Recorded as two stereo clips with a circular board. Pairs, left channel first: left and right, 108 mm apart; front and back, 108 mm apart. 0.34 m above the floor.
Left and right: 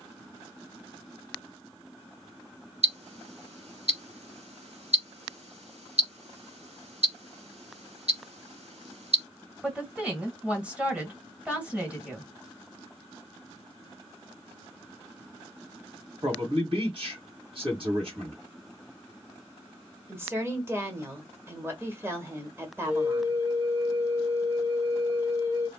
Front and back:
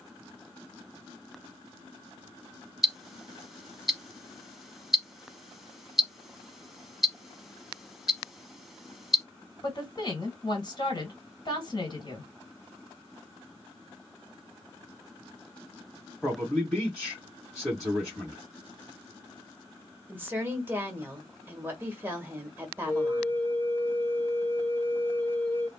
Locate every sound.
2.8 s ticking: 95° right, 0.9 m
9.6 s a woman speaking: 15° right, 1.9 m
16.2 s a man speaking: 85° right, 2 m
20.1 s a woman speaking: 130° right, 1.3 m
22.9 s a flute: 40° right, 1.5 m